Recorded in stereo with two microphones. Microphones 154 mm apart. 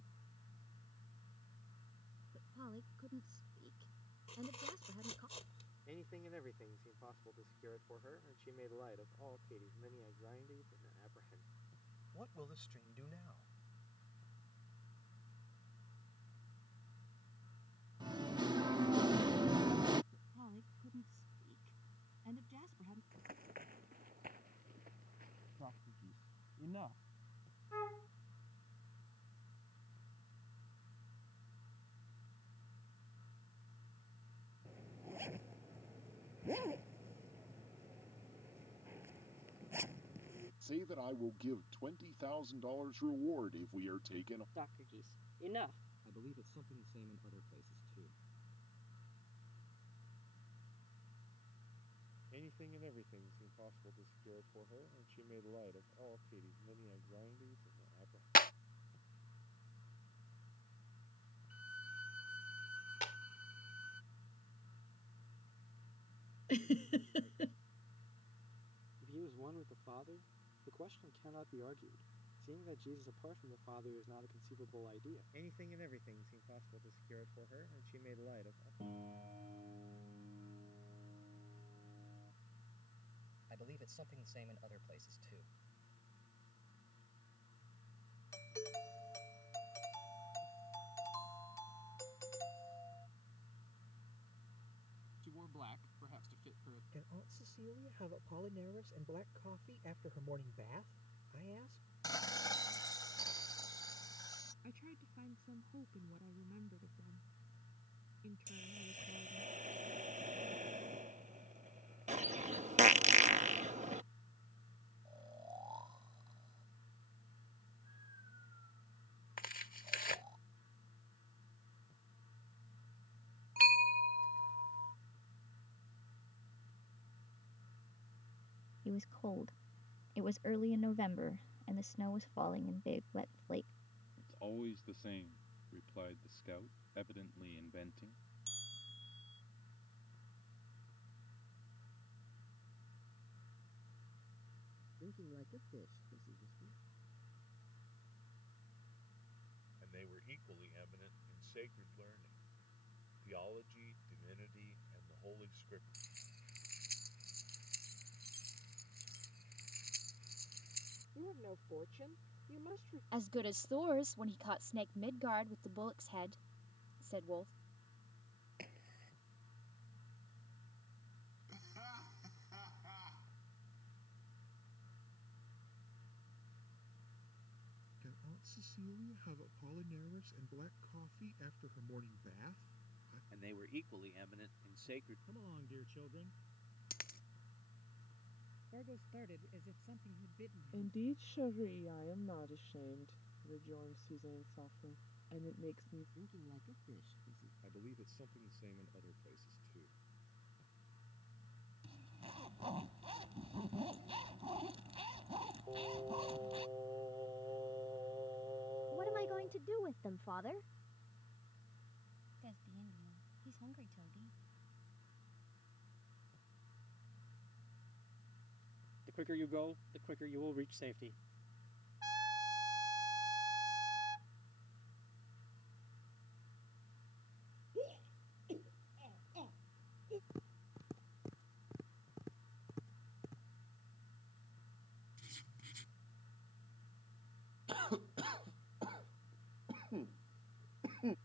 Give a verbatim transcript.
But Polly couldn't speak, and if Jasper hadn't caught... Anything and everything seemed possible to secure it for her, and she made light of all Katie's many anxieties and apprehensions. What will the stream do now? Polly couldn't speak, and if Jasper hadn't... Socrates, enough. Say that I will give twenty thousand dollars reward if we are taken... Doctor Geese, enough. I believe it's something the same in other places, too. Anything and everything seemed possible to secure it for her, and she made light of all Katie's many anxieties and apprehensions. If he was one with the Father, the question cannot be argued, seeing that Jesus apart from the Father is not a conceivable idea. Anything and everything seemed possible to secure it for her, and she made light of... I believe it's something the same in other places, too. She wore black, perhaps to fit her... Can Aunt Cecilia have Apollinaris and black coffee after her morning bath? I asked. I tried to find some hope in what I remembered of them. In turn, I was It was cold. It was early in November, and the snow was falling in big, wet flakes. It's always the same, replied the scout, evidently inventing. Thinking like a fish, Prissy whispered. And they were equally eminent in sacred learning, theology, divinity, and the Holy Scriptures. You have no fortune. You must... Re- As good as Thor's when he caught Snake Midgard with the bullock's head, said Wolf. Can Aunt Cecilia have Apollinaris and black coffee after her morning bath? I... And they were equally eminent in sacred... Come along, dear children. Fargo started as if something had bitten him. Indeed, Cherie, I am not ashamed, rejoined Suzanne softly, and it makes me thinking like a fish. I believe it's something the same in other places, too. What am I going to do with them, Father? Says the Indian. He's hungry, Toby. The quicker you go, the quicker you will reach safety.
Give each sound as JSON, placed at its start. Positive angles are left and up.
{"t": 2.3, "sound": "a woman speaking", "side_deg": -25}
{"t": 4.3, "sound": "tearing paper", "side_deg": 40}
{"t": 5.9, "sound": "a man speaking", "side_deg": 5}
{"t": 12.1, "sound": "a man speaking", "side_deg": 5}
{"t": 18.0, "sound": "singing", "side_deg": -30}
{"t": 20.1, "sound": "a woman speaking", "side_deg": -50}
{"t": 23.1, "sound": "running footsteps", "side_deg": -70}
{"t": 25.6, "sound": "a man speaking", "side_deg": -45}
{"t": 27.7, "sound": "a flute", "side_deg": 15}
{"t": 34.6, "sound": "a zipper", "side_deg": -15}
{"t": 40.6, "sound": "a man speaking", "side_deg": -35}
{"t": 44.5, "sound": "a man speaking", "side_deg": -55}
{"t": 46.0, "sound": "a man speaking", "side_deg": -40}
{"t": 52.3, "sound": "a man speaking", "side_deg": -45}
{"t": 58.4, "sound": "a clap", "side_deg": 70}
{"t": 61.5, "sound": "a violin", "side_deg": -10}
{"t": 63.0, "sound": "a clap", "side_deg": 55}
{"t": 66.5, "sound": "a giggle", "side_deg": 55}
{"t": 69.0, "sound": "a man speaking", "side_deg": -40}
{"t": 75.3, "sound": "a man speaking", "side_deg": -60}
{"t": 78.8, "sound": "a piano", "side_deg": -60}
{"t": 83.5, "sound": "a man speaking", "side_deg": -70}
{"t": 88.3, "sound": "a doorbell", "side_deg": 20}
{"t": 95.2, "sound": "a man speaking", "side_deg": -40}
{"t": 96.9, "sound": "a man speaking", "side_deg": -70}
{"t": 102.0, "sound": "dishes clattering", "side_deg": 25}
{"t": 104.6, "sound": "a woman speaking", "side_deg": -70}
{"t": 108.5, "sound": "a hiss", "side_deg": -55}
{"t": 112.1, "sound": "a bird", "side_deg": -50}
{"t": 115.0, "sound": "snoring", "side_deg": -30}
{"t": 119.4, "sound": "tearing paper", "side_deg": 70}
{"t": 123.6, "sound": "a bell", "side_deg": -60}
{"t": 128.8, "sound": "a woman speaking", "side_deg": 45}
{"t": 134.2, "sound": "a man speaking", "side_deg": 65}
{"t": 138.5, "sound": "a bell", "side_deg": -45}
{"t": 145.0, "sound": "a man speaking", "side_deg": -20}
{"t": 149.8, "sound": "a man speaking", "side_deg": -75}
{"t": 155.9, "sound": "keys jangling", "side_deg": -90}
{"t": 161.2, "sound": "a woman speaking", "side_deg": -55}
{"t": 163.1, "sound": "a woman speaking", "side_deg": -35}
{"t": 168.6, "sound": "a crack", "side_deg": -75}
{"t": 171.5, "sound": "laughter", "side_deg": -20}
{"t": 178.0, "sound": "a man speaking", "side_deg": -65}
{"t": 183.3, "sound": "a man speaking", "side_deg": -70}
{"t": 185.3, "sound": "a man speaking", "side_deg": -50}
{"t": 186.9, "sound": "a dropped coin", "side_deg": 70}
{"t": 188.7, "sound": "a man speaking", "side_deg": -90}
{"t": 190.7, "sound": "a woman speaking", "side_deg": 45}
{"t": 196.2, "sound": "a man speaking", "side_deg": -40}
{"t": 197.6, "sound": "a man speaking", "side_deg": -65}
{"t": 201.8, "sound": "a zipper", "side_deg": -40}
{"t": 205.7, "sound": "singing", "side_deg": -25}
{"t": 208.9, "sound": "a woman speaking", "side_deg": 15}
{"t": 212.4, "sound": "a woman speaking", "side_deg": -55}
{"t": 219.1, "sound": "a man speaking", "side_deg": -60}
{"t": 222.0, "sound": "a trumpet", "side_deg": -25}
{"t": 227.8, "sound": "a shout", "side_deg": -55}
{"t": 230.3, "sound": "tapping", "side_deg": -20}
{"t": 235.2, "sound": "writing", "side_deg": -70}
{"t": 237.7, "sound": "a cough", "side_deg": -35}